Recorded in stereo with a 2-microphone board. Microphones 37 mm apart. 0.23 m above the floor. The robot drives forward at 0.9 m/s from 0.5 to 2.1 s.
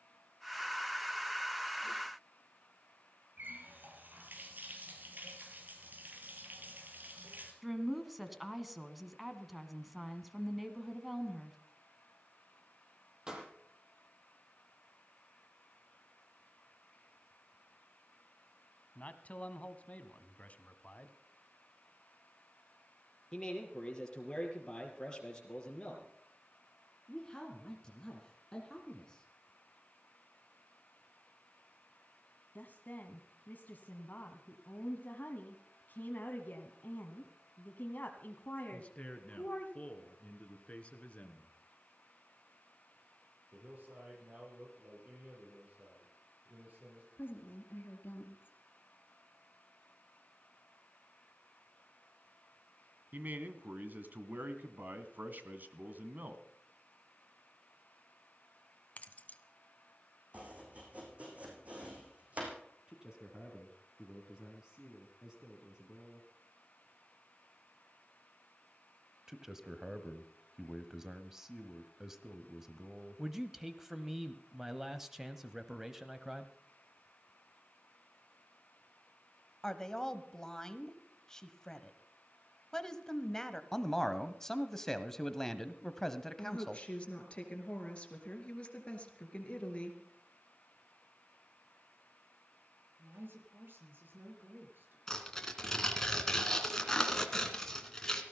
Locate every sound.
3.4 s a running tap: 50° right (ahead or behind), 3.5 m
7.6 s a woman speaking: 5° right (ahead or behind), 1.8 m
13.3 s a pop: 25° right (ahead or behind), 5 m
18.9 s a man speaking: 40° left (ahead or behind), 1.4 m
23.3 s a man speaking: 20° left (ahead or behind), 4.5 m
27.1 s a man speaking: 15° left (ahead or behind), 2.5 m
32.5 s a woman speaking: 50° left (ahead or behind), 1.5 m
38.7 s a man speaking: 30° left (ahead or behind), 2.5 m
43.5 s a man speaking: 45° right (ahead or behind), 9.5 m
47.2 s a woman speaking: 60° left (ahead or behind), 2 m
53.1 s a man speaking: 50° right (ahead or behind), 1.9 m
59.0 s keys jangling: 45° left (ahead or behind), 1.3 m
60.3 s chopping: 35° right (ahead or behind), 5.5 m
62.9 s a man speaking: 15° right (ahead or behind), 2.5 m
69.3 s a man speaking: 10° right (ahead or behind), 1.3 m
73.2 s a man speaking: 5° right (ahead or behind), 0.9 m
79.6 s a woman speaking: 20° left (ahead or behind), 1.3 m
83.7 s a man speaking: 15° left (ahead or behind), 1.0 m
86.4 s a woman speaking: 30° left (ahead or behind), 4 m
93.0 s a woman speaking: 65° right (ahead or behind), 4.5 m
95.1 s tearing paper: 15° left (ahead or behind), 2.5 m